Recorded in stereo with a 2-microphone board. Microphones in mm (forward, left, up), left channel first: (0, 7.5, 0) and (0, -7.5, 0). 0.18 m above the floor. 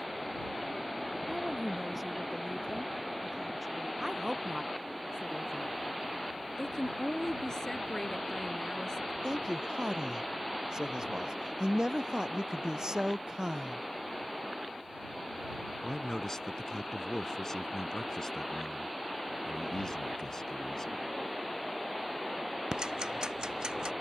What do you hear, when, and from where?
1.3 s a woman speaking: 5° right (ahead or behind)
4.0 s a woman speaking: 25° right (ahead or behind)
6.6 s a woman speaking: 45° left (ahead or behind)
9.2 s a man speaking: 50° right (ahead or behind)
15.8 s a man speaking: 40° left (ahead or behind)
22.7 s ticking: 65° right (ahead or behind)